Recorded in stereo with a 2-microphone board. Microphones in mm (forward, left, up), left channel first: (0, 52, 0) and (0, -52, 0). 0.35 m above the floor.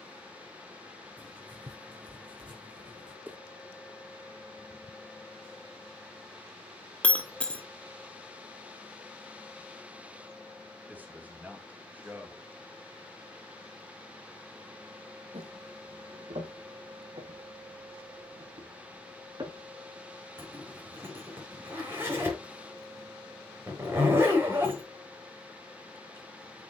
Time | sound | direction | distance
1.2 | writing | 50° right (ahead or behind) | 3 m
3.3 | footsteps | 15° right (ahead or behind) | 0.6 m
7.0 | breaking glass | 10° left (ahead or behind) | 1.0 m
10.9 | a man speaking | 15° right (ahead or behind) | 2.5 m
15.3 | footsteps | 75° right (ahead or behind) | 3 m
20.4 | a zipper | 20° right (ahead or behind) | 5.5 m